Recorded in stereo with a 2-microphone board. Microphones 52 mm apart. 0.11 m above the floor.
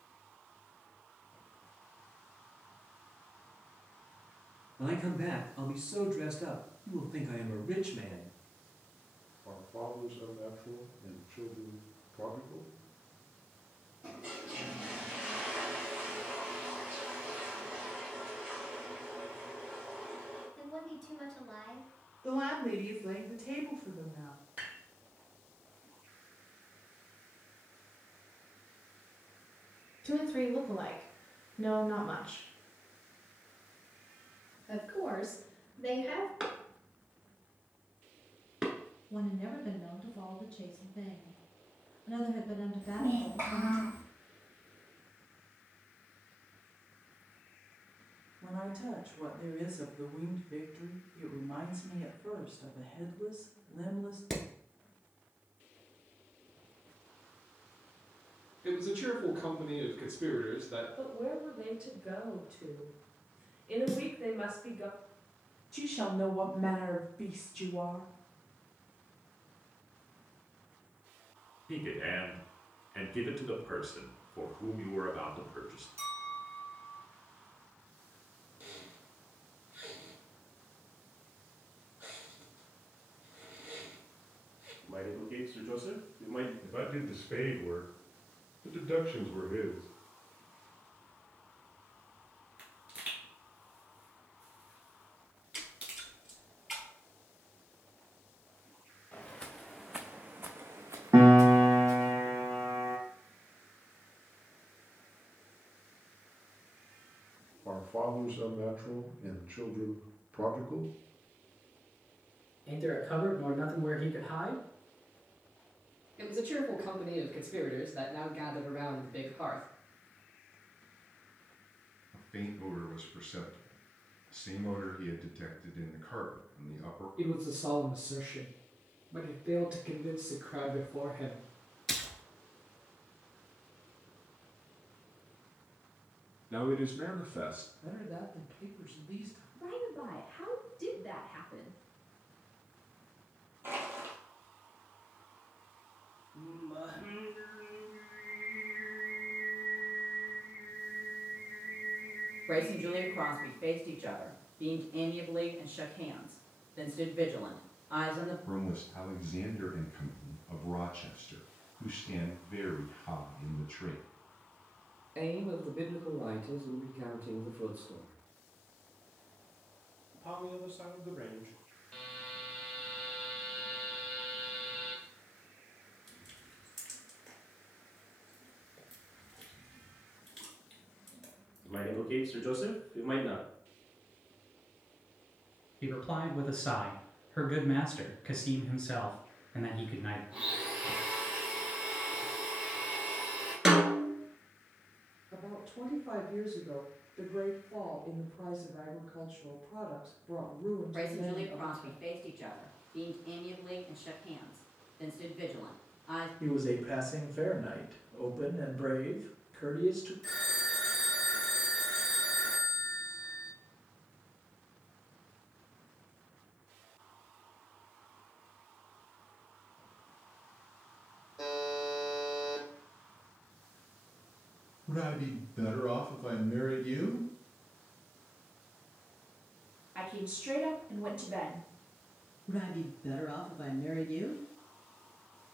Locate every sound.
4.8 s a man speaking: 15° right (ahead or behind), 1.5 m
9.4 s a man speaking: 10° right (ahead or behind), 1.2 m
14.0 s a toilet flushing: 30° right (ahead or behind), 2 m
20.6 s a woman speaking: centre (ahead or behind), 1.7 m
22.2 s a woman speaking: 20° right (ahead or behind), 1.9 m
24.6 s dishes clattering: 35° right (ahead or behind), 2 m
30.0 s a woman speaking: 20° left (ahead or behind), 1.6 m
34.7 s a woman speaking: 5° left (ahead or behind), 1.8 m
36.4 s a clap: 10° right (ahead or behind), 1.0 m
39.1 s a woman speaking: 20° left (ahead or behind), 1.4 m
42.8 s a child speaking: 65° right (ahead or behind), 2.0 m
48.4 s a woman speaking: 20° right (ahead or behind), 1.7 m
54.3 s hammering: 5° left (ahead or behind), 0.7 m
58.6 s a man speaking: 25° right (ahead or behind), 1.8 m
61.0 s a woman speaking: 20° right (ahead or behind), 1.8 m
63.9 s a snare drum: centre (ahead or behind), 0.6 m
65.7 s a woman speaking: centre (ahead or behind), 1.5 m
71.7 s a man speaking: centre (ahead or behind), 1.1 m
76.0 s a clink: 60° right (ahead or behind), 1.9 m
78.6 s a squeak: 40° right (ahead or behind), 2 m
84.8 s a man speaking: 30° right (ahead or behind), 1.9 m
86.6 s a man speaking: 15° right (ahead or behind), 1.6 m
92.6 s a pop: 25° right (ahead or behind), 1.4 m
95.5 s a splash: 5° right (ahead or behind), 1.0 m
99.1 s footsteps: 20° left (ahead or behind), 0.8 m; by 102.1 s 85° right, 1.1 m
101.1 s a piano: 75° right (ahead or behind), 0.8 m
107.7 s a man speaking: 30° right (ahead or behind), 1.5 m
112.7 s a man speaking: centre (ahead or behind), 1.6 m
116.2 s a man speaking: 30° right (ahead or behind), 2.0 m
122.1 s a man speaking: 15° left (ahead or behind), 1.2 m
127.2 s a man speaking: 20° right (ahead or behind), 1.5 m
131.9 s a splash: 5° left (ahead or behind), 0.5 m
136.5 s a man speaking: 35° right (ahead or behind), 1.3 m
137.8 s a woman speaking: 40° right (ahead or behind), 1.7 m
139.6 s a woman speaking: 5° left (ahead or behind), 1.2 m
143.6 s crushing: 50° right (ahead or behind), 1.2 m
146.3 s singing: 15° right (ahead or behind), 1.3 m
152.5 s a woman speaking: 35° right (ahead or behind), 1.6 m
158.5 s a man speaking: 20° left (ahead or behind), 1.8 m
165.2 s a man speaking: 35° right (ahead or behind), 1.8 m
170.1 s a man speaking: 40° right (ahead or behind), 1.4 m
171.9 s a buzzer: 20° left (ahead or behind), 1.4 m
176.1 s crushing: 5° left (ahead or behind), 1.9 m
181.7 s a man speaking: 5° right (ahead or behind), 1.7 m
185.8 s a man speaking: 15° left (ahead or behind), 1.1 m
190.3 s a blender: 20° right (ahead or behind), 1.2 m
193.7 s a snare drum: 10° right (ahead or behind), 1.1 m
195.3 s a woman speaking: 20° right (ahead or behind), 1.6 m
200.9 s a woman speaking: 5° right (ahead or behind), 1.5 m
206.4 s a man speaking: centre (ahead or behind), 2.5 m
210.2 s a phone ringing: 5° left (ahead or behind), 1.1 m
221.4 s a buzzer: 10° right (ahead or behind), 1.3 m
224.9 s a man speaking: 20° left (ahead or behind), 1.2 m
229.9 s a woman speaking: 25° right (ahead or behind), 1.9 m
232.5 s a man speaking: 30° left (ahead or behind), 1.3 m